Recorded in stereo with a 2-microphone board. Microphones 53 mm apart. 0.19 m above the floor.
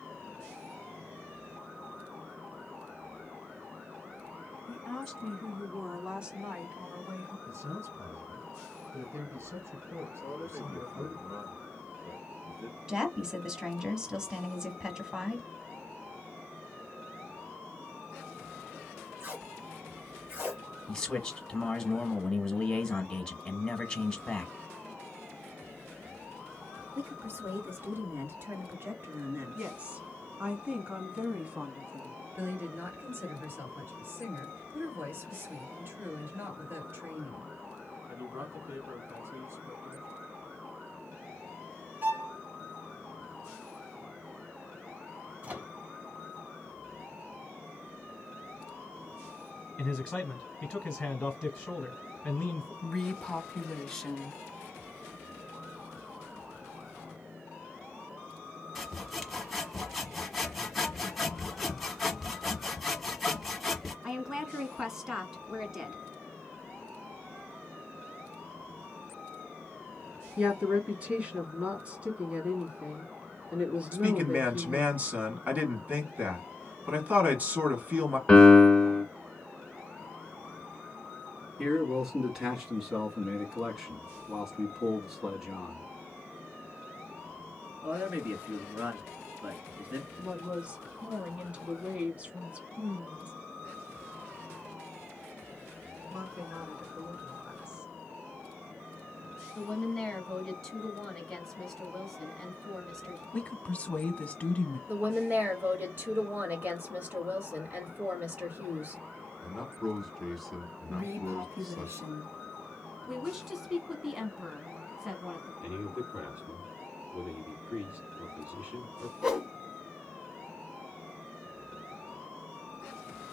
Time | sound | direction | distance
4.7 | a woman speaking | 15° left (ahead or behind) | 1.7 m
7.5 | a man speaking | 55° right (ahead or behind) | 2.5 m
10.2 | a man speaking | 45° right (ahead or behind) | 1.8 m
12.9 | a woman speaking | 15° right (ahead or behind) | 1.0 m
19.2 | tape being pulled | 40° right (ahead or behind) | 2.5 m
20.9 | a man speaking | 15° left (ahead or behind) | 1.4 m
26.9 | a woman speaking | 45° right (ahead or behind) | 2.5 m
29.6 | a woman speaking | 25° right (ahead or behind) | 1.3 m
32.4 | a woman speaking | 40° right (ahead or behind) | 2.5 m
38.1 | a man speaking | 50° right (ahead or behind) | 2 m
42.0 | a violin | 40° right (ahead or behind) | 2.5 m
45.4 | a microwave | 25° right (ahead or behind) | 1.1 m
49.8 | a man speaking | 15° left (ahead or behind) | 1.4 m
52.8 | a woman speaking | 10° left (ahead or behind) | 1.1 m
58.8 | sawing | centre (ahead or behind) | 1.2 m
64.0 | a woman speaking | 10° right (ahead or behind) | 1.6 m
70.4 | a woman speaking | 25° right (ahead or behind) | 1.9 m
73.9 | a man speaking | 30° right (ahead or behind) | 1.8 m
78.3 | a piano | 15° left (ahead or behind) | 1.3 m
81.6 | a man speaking | 10° right (ahead or behind) | 1.4 m
87.8 | a man speaking | 35° right (ahead or behind) | 1.8 m
90.2 | a woman speaking | 25° right (ahead or behind) | 1.6 m
96.1 | a woman speaking | 20° right (ahead or behind) | 2 m
99.5 | a woman speaking | 10° left (ahead or behind) | 1.9 m
103.3 | a woman speaking | 25° left (ahead or behind) | 1.1 m
104.9 | a woman speaking | 40° right (ahead or behind) | 2.5 m
109.4 | a man speaking | centre (ahead or behind) | 1.4 m
110.9 | a woman speaking | 55° right (ahead or behind) | 2.0 m
113.1 | a woman speaking | 5° right (ahead or behind) | 1.2 m
115.6 | a man speaking | 30° right (ahead or behind) | 2.5 m
119.2 | a whoosh | 15° right (ahead or behind) | 1.0 m